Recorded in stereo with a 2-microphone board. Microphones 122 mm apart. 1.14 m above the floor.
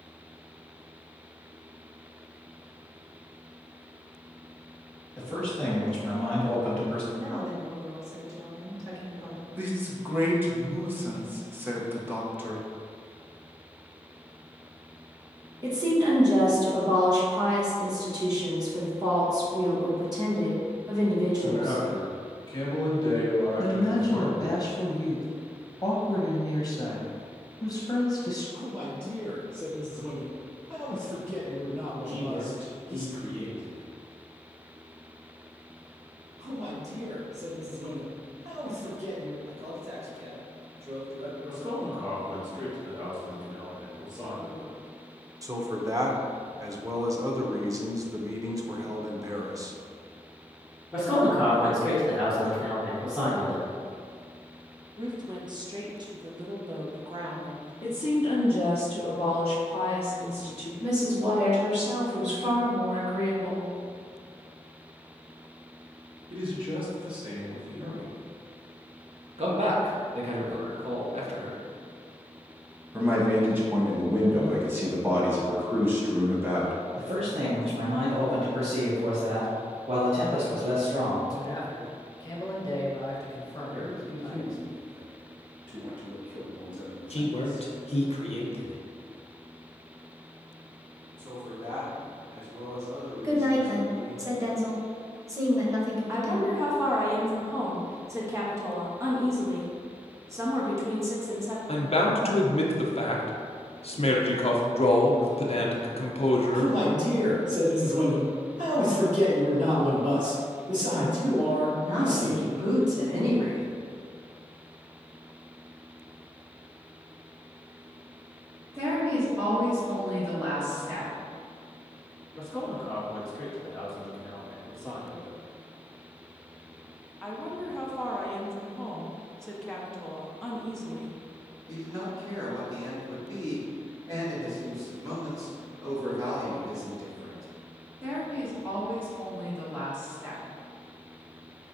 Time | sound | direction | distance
5.2 | a man speaking | 10° left (ahead or behind) | 1.4 m
7.1 | a woman speaking | 25° right (ahead or behind) | 1.6 m
9.5 | a man speaking | 15° right (ahead or behind) | 0.8 m
15.6 | a woman speaking | 30° right (ahead or behind) | 0.9 m
21.4 | a man speaking | 35° left (ahead or behind) | 1.1 m
23.6 | a woman speaking | 30° left (ahead or behind) | 0.6 m
28.5 | a man speaking | 20° right (ahead or behind) | 0.7 m
32.0 | a man speaking | 40° right (ahead or behind) | 1.6 m
36.4 | a man speaking | 70° right (ahead or behind) | 1.0 m
39.5 | a man speaking | 60° right (ahead or behind) | 1.6 m
41.4 | a man speaking | 35° right (ahead or behind) | 1.9 m
45.4 | a man speaking | 30° right (ahead or behind) | 0.5 m
50.9 | a man speaking | 5° right (ahead or behind) | 1.3 m
55.0 | a woman speaking | 35° right (ahead or behind) | 0.8 m
57.8 | a woman speaking | 50° left (ahead or behind) | 0.6 m
60.8 | a woman speaking | 70° right (ahead or behind) | 1.8 m
66.3 | a man speaking | 45° right (ahead or behind) | 1.2 m
69.4 | a man speaking | 60° right (ahead or behind) | 0.8 m
72.9 | a man speaking | 20° right (ahead or behind) | 1.0 m
77.0 | a man speaking | 60° right (ahead or behind) | 0.8 m
81.3 | a man speaking | 30° left (ahead or behind) | 1.1 m
83.7 | a man speaking | 40° right (ahead or behind) | 1.2 m
87.1 | a man speaking | 55° left (ahead or behind) | 0.7 m
91.2 | a man speaking | 65° right (ahead or behind) | 2.0 m
93.2 | a woman speaking | 25° right (ahead or behind) | 0.9 m
96.1 | a woman speaking | 25° right (ahead or behind) | 1.0 m
101.7 | a man speaking | 55° left (ahead or behind) | 0.6 m
106.5 | a man speaking | 80° right | 2.0 m
111.8 | a woman speaking | 85° right | 1.6 m
118.7 | a woman speaking | 15° right (ahead or behind) | 1.4 m
122.3 | a man speaking | 5° left (ahead or behind) | 1.7 m
127.2 | a woman speaking | 5° left (ahead or behind) | 0.7 m
131.7 | a man speaking | 30° right (ahead or behind) | 1.5 m
138.0 | a woman speaking | 15° right (ahead or behind) | 1.3 m